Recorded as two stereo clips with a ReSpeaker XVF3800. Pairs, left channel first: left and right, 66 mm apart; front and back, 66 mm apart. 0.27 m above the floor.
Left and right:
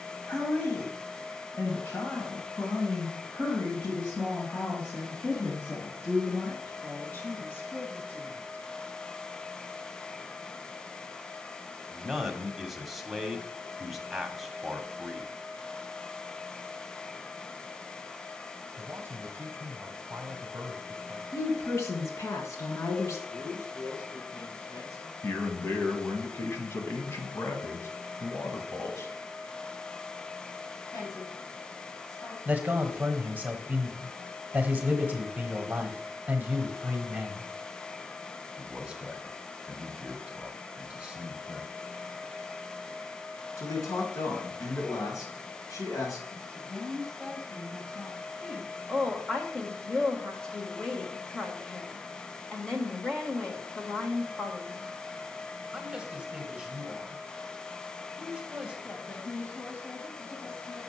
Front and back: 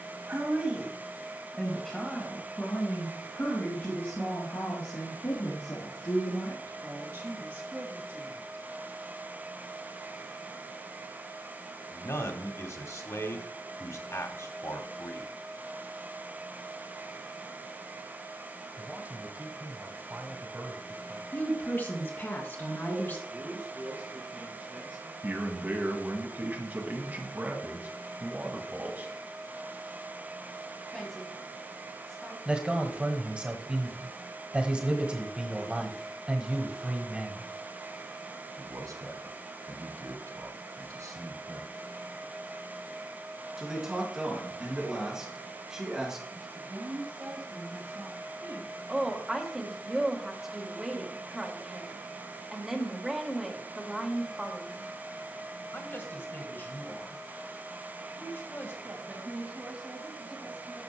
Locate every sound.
0.3 s a woman speaking: 140° left, 1.7 m; by 6.7 s 30° left, 4.5 m
6.8 s a woman speaking: 140° left, 3 m
11.9 s a man speaking: 5° right, 1.4 m
18.7 s a man speaking: 125° right, 1.3 m
21.3 s a woman speaking: 55° left, 2.5 m
23.3 s a man speaking: 115° left, 5.5 m
25.2 s a man speaking: 130° left, 1.6 m
30.9 s a woman speaking: 85° left, 4.5 m
32.5 s a man speaking: 125° right, 1.3 m
38.6 s a man speaking: 170° right, 2.5 m
43.6 s a man speaking: 100° left, 3.5 m
46.3 s a woman speaking: 155° left, 2 m
48.9 s a woman speaking: 120° left, 1.5 m
55.7 s a woman speaking: 25° right, 1.7 m
58.8 s a woman speaking: 135° left, 1.9 m